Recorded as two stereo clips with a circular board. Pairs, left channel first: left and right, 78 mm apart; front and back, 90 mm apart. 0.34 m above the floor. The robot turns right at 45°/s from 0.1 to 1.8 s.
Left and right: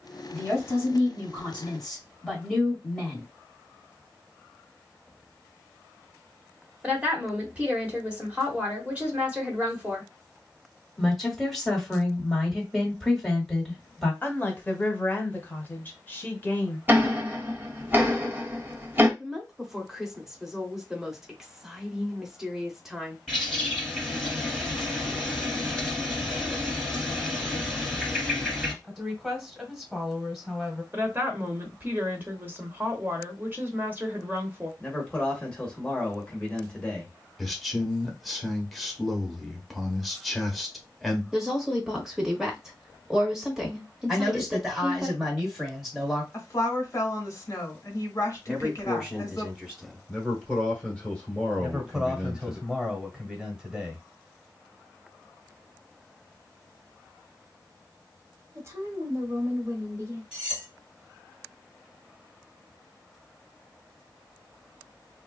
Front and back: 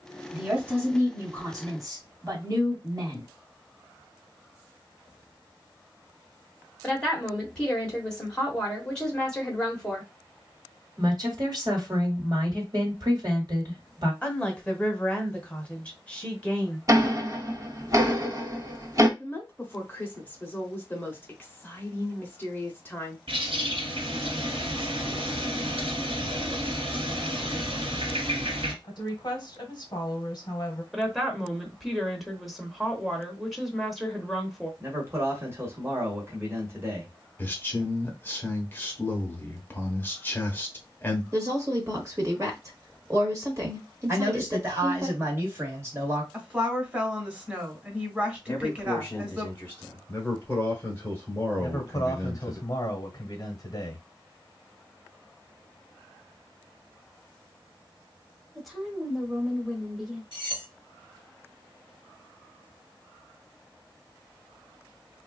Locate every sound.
0.3 s a woman speaking: 105° left, 1.9 m; by 3.3 s 175° left, 1.9 m
6.8 s a woman speaking: 60° right, 1.1 m
11.0 s a woman speaking: 175° right, 1.6 m
14.2 s a woman speaking: 60° left, 1.0 m
16.9 s ticking: 145° right, 0.8 m
19.2 s a woman speaking: 15° right, 0.8 m
23.3 s a bird: 175° left, 1.4 m
28.8 s a woman speaking: 5° left, 1.2 m
30.9 s a woman speaking: 90° right, 0.9 m
34.8 s a man speaking: 155° left, 1.2 m
37.4 s a man speaking: 5° left, 0.8 m
41.3 s a woman speaking: 165° right, 1.2 m
44.1 s a man speaking: 170° right, 1.5 m
46.3 s a woman speaking: 115° left, 1.3 m
48.5 s a man speaking: 20° right, 0.8 m
50.1 s a man speaking: 30° left, 1.6 m
51.6 s a man speaking: 5° right, 1.1 m
58.5 s a woman speaking: 90° right, 1.0 m
60.3 s cutlery clinking: 170° right, 1.6 m